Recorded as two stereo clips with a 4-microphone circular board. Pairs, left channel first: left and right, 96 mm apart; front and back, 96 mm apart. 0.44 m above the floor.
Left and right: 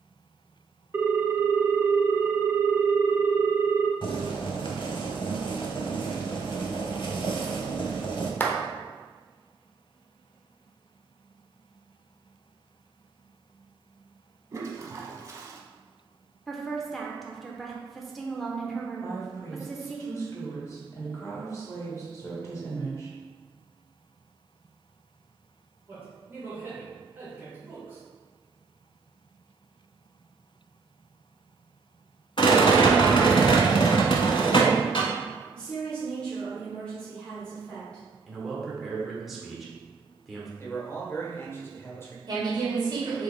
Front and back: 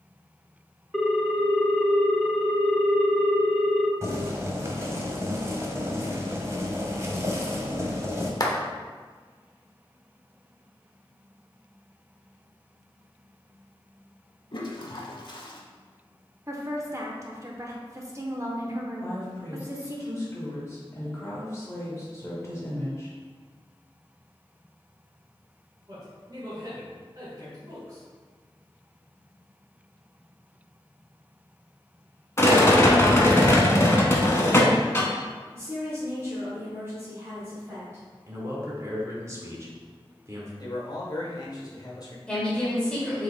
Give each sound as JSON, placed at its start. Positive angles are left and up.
{"t": 0.9, "sound": "a ringtone", "azimuth_deg": -85, "distance_m": 0.7}
{"t": 4.0, "sound": "boiling", "azimuth_deg": 120, "distance_m": 0.7}
{"t": 8.4, "sound": "a clap", "azimuth_deg": 25, "distance_m": 0.7}
{"t": 14.5, "sound": "a toilet flushing", "azimuth_deg": -35, "distance_m": 0.7}
{"t": 16.5, "sound": "a woman speaking", "azimuth_deg": 175, "distance_m": 0.8}
{"t": 19.0, "sound": "a woman speaking", "azimuth_deg": 45, "distance_m": 1.5}
{"t": 25.9, "sound": "a man speaking", "azimuth_deg": -150, "distance_m": 1.7}
{"t": 32.4, "sound": "a rattle", "azimuth_deg": 60, "distance_m": 0.8}
{"t": 35.5, "sound": "a woman speaking", "azimuth_deg": 155, "distance_m": 1.3}
{"t": 38.3, "sound": "a man speaking", "azimuth_deg": 180, "distance_m": 1.1}
{"t": 40.6, "sound": "a man speaking", "azimuth_deg": 30, "distance_m": 1.1}
{"t": 42.3, "sound": "a woman speaking", "azimuth_deg": -75, "distance_m": 1.7}